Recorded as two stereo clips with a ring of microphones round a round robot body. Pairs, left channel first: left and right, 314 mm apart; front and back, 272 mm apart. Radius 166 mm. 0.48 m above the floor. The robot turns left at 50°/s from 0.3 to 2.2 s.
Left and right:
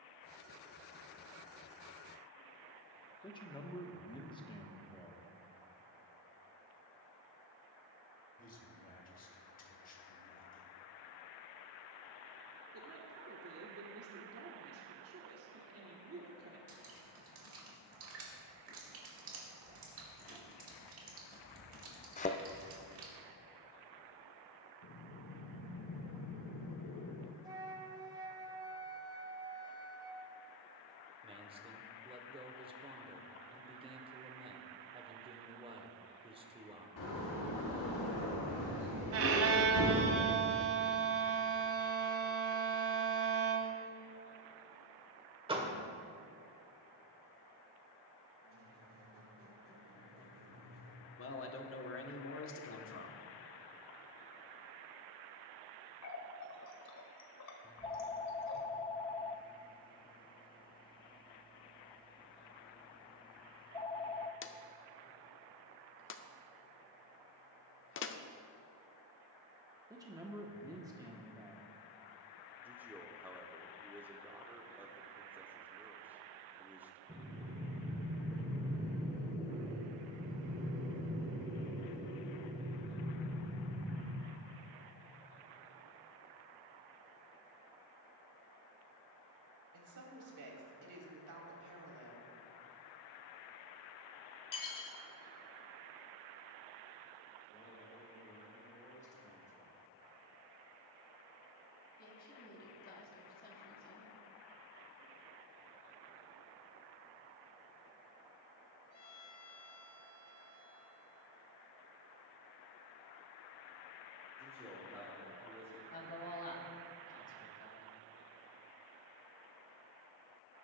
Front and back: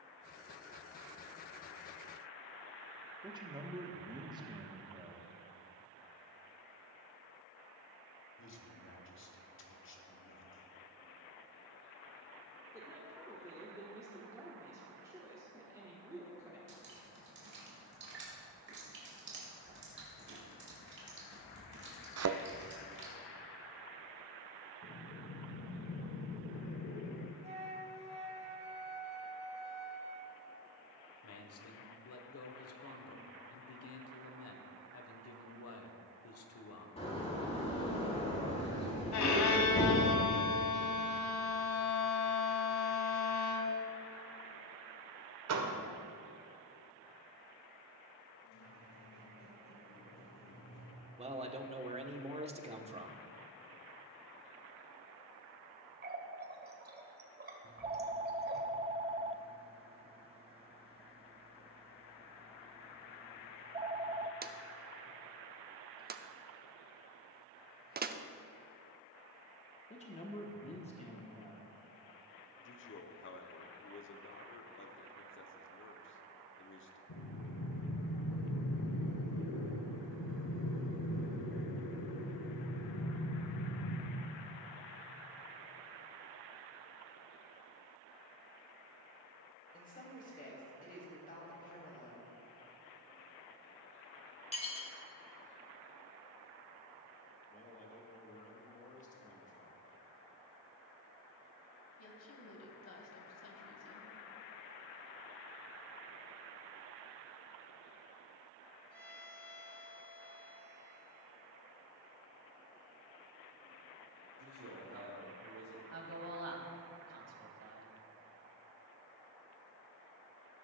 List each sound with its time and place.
3.2 s a man speaking: 135° left, 1.2 m
8.4 s a man speaking: 30° left, 2 m
12.7 s a woman speaking: 105° right, 1.4 m
16.7 s dripping: 130° right, 2.5 m
22.2 s a thud: 155° left, 1.0 m
24.8 s breathing: 45° left, 0.9 m
27.4 s a flute: 155° right, 1.1 m
31.2 s a man speaking: 20° right, 1.2 m
37.0 s a door slam: 65° left, 4 m
39.1 s a violin: 40° right, 1.1 m
45.5 s a door slam: 160° right, 1.4 m
48.4 s a squeak: 40° right, 4.5 m
51.2 s a man speaking: 120° left, 1.3 m
56.0 s a running tap: 125° left, 1.5 m
57.6 s a phone ringing: 145° left, 0.6 m
64.4 s a drawer: 130° left, 0.7 m
69.9 s a man speaking: 25° right, 1.2 m
72.7 s a man speaking: 10° right, 1.0 m
77.1 s breathing: 15° right, 1.1 m
89.7 s a woman speaking: 65° right, 3 m
94.5 s dishes clattering: 65° left, 1.4 m
97.5 s a man speaking: 40° left, 1.5 m
102.0 s a woman speaking: 30° left, 2.5 m
108.9 s a violin: 125° left, 2.5 m
114.4 s a man speaking: 170° right, 2.5 m
115.9 s a man speaking: 155° left, 2.5 m